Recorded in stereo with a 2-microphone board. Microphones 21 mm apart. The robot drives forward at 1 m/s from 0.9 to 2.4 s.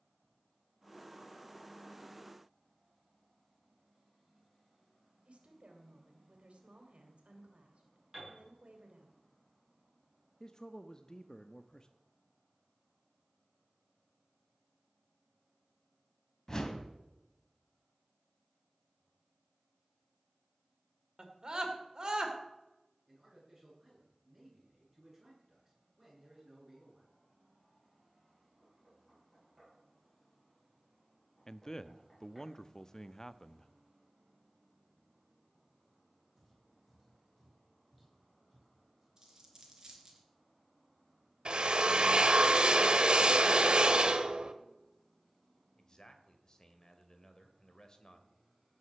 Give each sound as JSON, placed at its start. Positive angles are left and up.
{"t": 5.2, "sound": "a woman speaking", "side_deg": -75, "distance_m": 3.0}
{"t": 8.1, "sound": "a piano", "side_deg": -15, "distance_m": 9.5}
{"t": 10.4, "sound": "a man speaking", "side_deg": 30, "distance_m": 0.7}
{"t": 16.5, "sound": "a whoosh", "side_deg": 30, "distance_m": 1.9}
{"t": 21.2, "sound": "a scream", "side_deg": -35, "distance_m": 2.5}
{"t": 23.1, "sound": "a man speaking", "side_deg": -15, "distance_m": 9.0}
{"t": 28.6, "sound": "knocking", "side_deg": -10, "distance_m": 9.5}
{"t": 31.5, "sound": "a man speaking", "side_deg": 25, "distance_m": 0.6}
{"t": 36.4, "sound": "footsteps", "side_deg": -5, "distance_m": 9.0}
{"t": 39.2, "sound": "a dropped coin", "side_deg": -30, "distance_m": 3.5}
{"t": 41.5, "sound": "a drill", "side_deg": -45, "distance_m": 1.0}
{"t": 45.8, "sound": "a man speaking", "side_deg": 30, "distance_m": 2.0}